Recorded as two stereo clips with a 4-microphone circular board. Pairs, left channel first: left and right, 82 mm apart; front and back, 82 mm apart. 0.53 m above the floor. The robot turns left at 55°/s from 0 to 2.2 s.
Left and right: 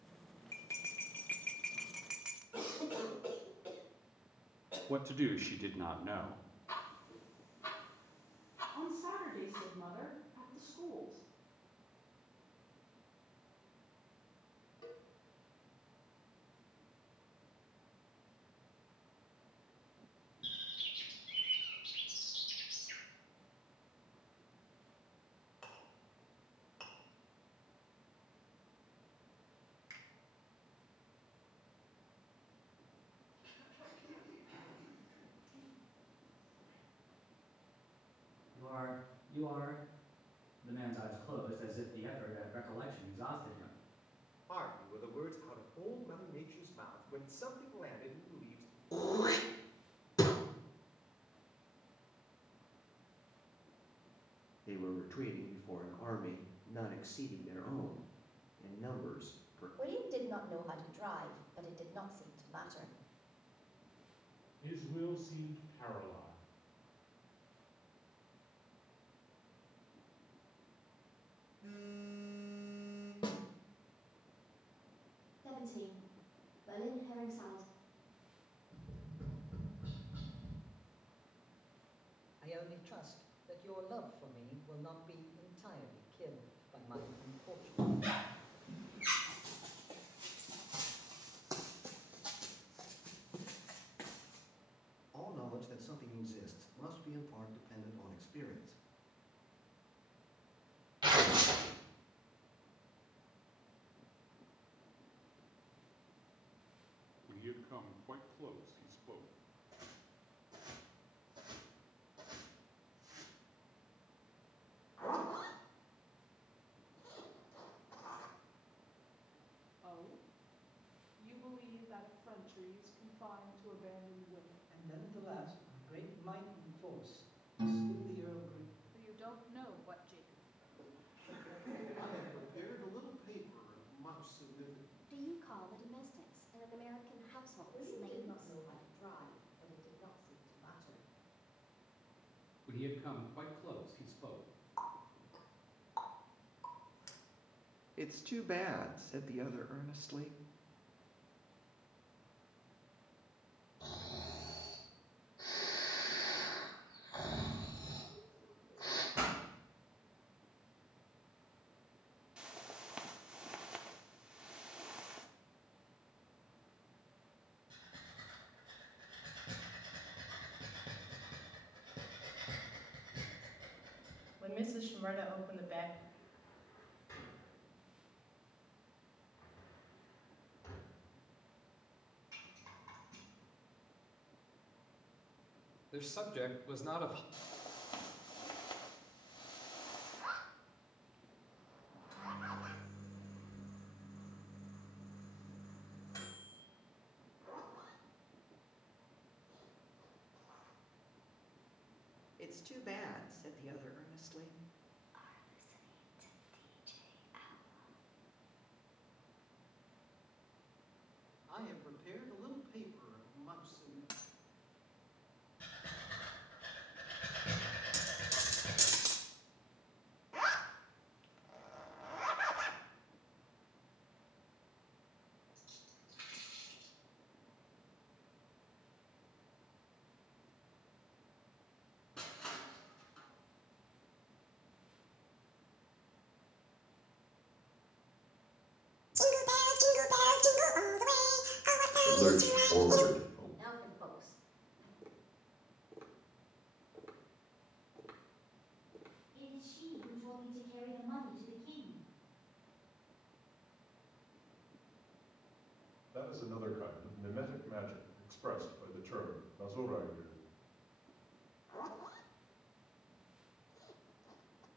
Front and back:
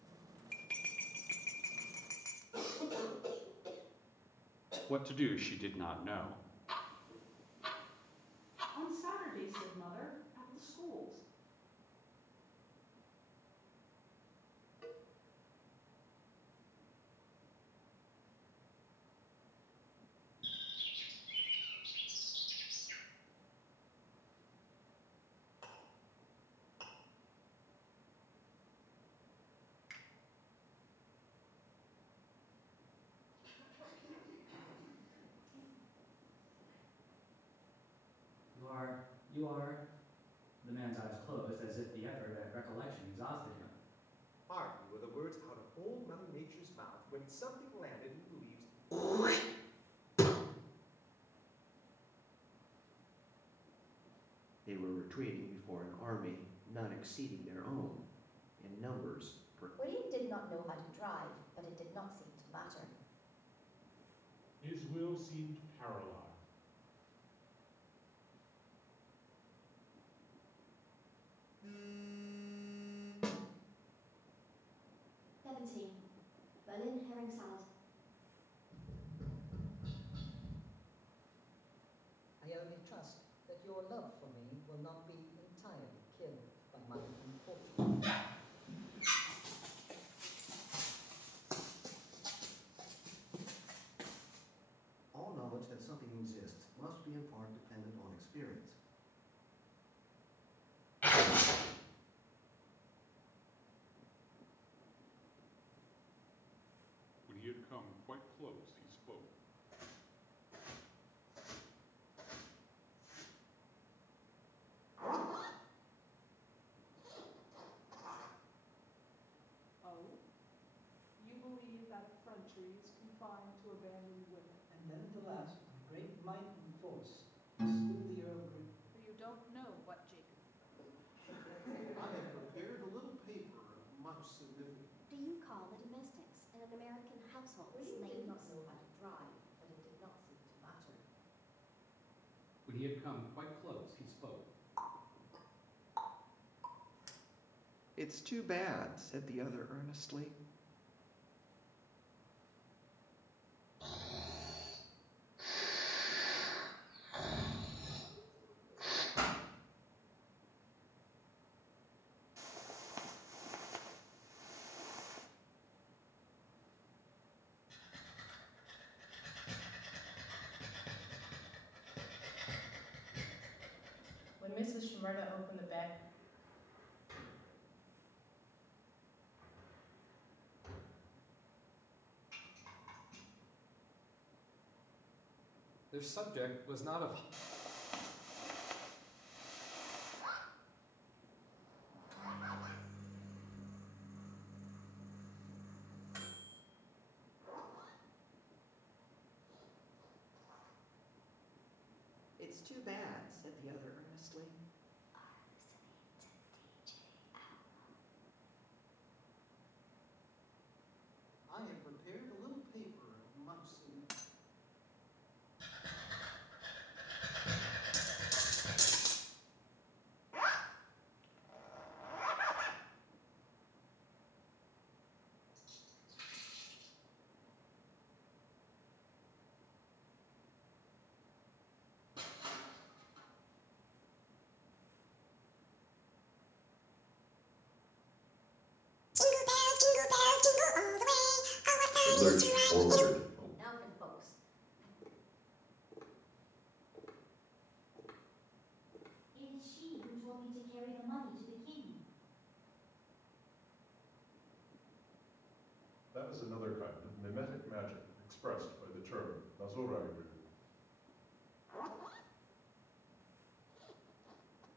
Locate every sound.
0.5 s cutlery clinking: 80° left, 0.5 m; by 2.4 s 15° right, 0.5 m
2.5 s a cough: 155° right, 3.5 m
4.9 s a man speaking: 65° right, 0.8 m
6.7 s ticking: 80° left, 1.0 m
8.7 s a woman speaking: 105° right, 2.5 m
14.8 s a cowbell: 110° left, 1.7 m
20.4 s a bird: 165° right, 3.5 m
25.6 s a clink: 170° left, 2.0 m
29.9 s a finger snap: 95° right, 1.6 m
33.3 s throat clearing: 165° right, 5 m
38.5 s a man speaking: 135° right, 4 m
44.5 s a man speaking: 35° left, 1.3 m
48.9 s throat clearing: 50° left, 1.1 m
54.7 s a man speaking: 110° left, 1.0 m
59.8 s a woman speaking: 45° right, 2.5 m
64.6 s a man speaking: 100° left, 1.8 m
71.6 s a phone buzzing: 145° right, 2.5 m
73.2 s a snare drum: 85° left, 0.8 m
75.4 s a woman speaking: 115° left, 2.0 m
78.7 s tapping: 155° right, 2.5 m
82.4 s a man speaking: 15° right, 1.9 m
86.9 s a squeak: 155° right, 5 m
89.2 s running footsteps: 85° right, 3 m; by 94.4 s 140° left, 2.5 m
95.1 s a man speaking: 170° left, 1.8 m
101.0 s tearing paper: 65° right, 0.9 m
107.3 s a man speaking: 65° right, 0.8 m
109.7 s footsteps: 130° right, 1.9 m; by 113.3 s 50° right, 1.5 m
115.0 s a zipper: 150° left, 3.5 m
119.8 s a woman speaking: 25° right, 1.1 m
124.7 s a man speaking: 170° right, 3 m
127.6 s a piano: 95° right, 2.5 m
128.9 s a woman speaking: 40° right, 0.8 m
130.6 s laughter: 40° right, 1.7 m
131.9 s a man speaking: 135° left, 3 m
135.1 s a woman speaking: 125° left, 1.0 m
137.7 s a woman speaking: 110° left, 2.5 m
142.7 s a man speaking: 150° left, 1.6 m
144.8 s a running tap: 135° left, 1.0 m
148.0 s a woman speaking: 115° right, 0.7 m
153.8 s snoring: 100° left, 1.9 m
159.2 s a pop: 145° right, 2.5 m
162.4 s a whoosh: 165° right, 0.6 m
167.7 s breathing: 95° right, 1.8 m
174.4 s a woman speaking: 25° right, 2 m
175.9 s a cupboard door: 145° left, 3.5 m
182.3 s a rattle: 135° right, 5 m
185.9 s a man speaking: 170° left, 1.2 m
187.3 s a whoosh: 90° left, 1.1 m
190.1 s a zipper: 165° right, 1.3 m
191.9 s a microwave: 130° left, 3 m
197.4 s a zipper: 155° right, 1.9 m
202.4 s a woman speaking: 170° left, 1.4 m
205.1 s whispering: 20° right, 1.6 m
211.5 s a man speaking: 25° right, 2.5 m
214.1 s a dropped coin: 85° left, 0.8 m
215.6 s breathing: 160° left, 1.9 m
217.9 s a dropped coin: 40° right, 1.3 m
220.3 s a zipper: straight ahead, 1.0 m
225.6 s a splash: 150° right, 5 m
232.2 s crushing: 170° left, 1.7 m
239.2 s singing: 85° right, 0.6 m
242.1 s a man speaking: 135° left, 2.0 m
243.6 s a woman speaking: 110° right, 5 m
245.0 s tapping: 35° right, 1.2 m
249.3 s a man speaking: 150° right, 4 m
256.1 s a man speaking: 145° right, 2.5 m
261.7 s a zipper: 70° left, 0.6 m